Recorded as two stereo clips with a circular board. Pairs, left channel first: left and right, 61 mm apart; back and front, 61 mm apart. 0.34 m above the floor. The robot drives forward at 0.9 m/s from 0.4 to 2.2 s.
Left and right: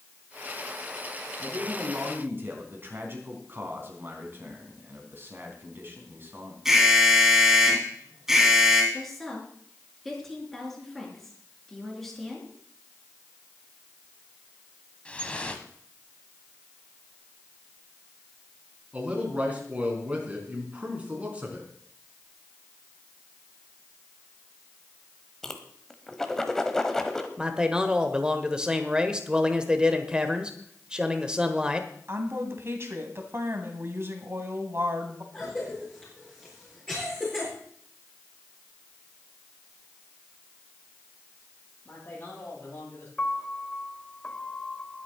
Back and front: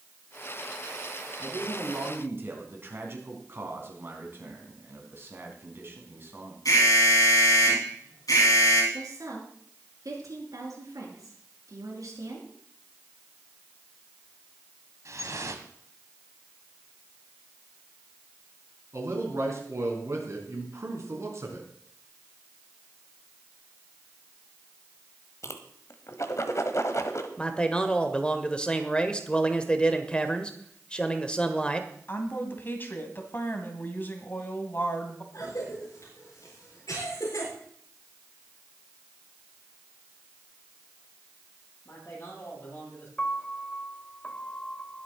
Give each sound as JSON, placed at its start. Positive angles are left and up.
{"t": 1.4, "sound": "a man speaking", "azimuth_deg": -35, "distance_m": 3.5}
{"t": 6.7, "sound": "an alarm", "azimuth_deg": -175, "distance_m": 5.0}
{"t": 8.9, "sound": "a woman speaking", "azimuth_deg": 0, "distance_m": 5.5}
{"t": 15.1, "sound": "dripping", "azimuth_deg": 20, "distance_m": 1.4}
{"t": 18.9, "sound": "a man speaking", "azimuth_deg": -25, "distance_m": 4.5}
{"t": 25.4, "sound": "a whoosh", "azimuth_deg": 170, "distance_m": 1.2}
{"t": 27.4, "sound": "a man speaking", "azimuth_deg": -140, "distance_m": 1.2}
{"t": 32.1, "sound": "a woman speaking", "azimuth_deg": -130, "distance_m": 2.0}
{"t": 35.3, "sound": "a cough", "azimuth_deg": 160, "distance_m": 5.5}
{"t": 41.9, "sound": "a man speaking", "azimuth_deg": 135, "distance_m": 10.0}
{"t": 43.2, "sound": "a piano", "azimuth_deg": 135, "distance_m": 1.2}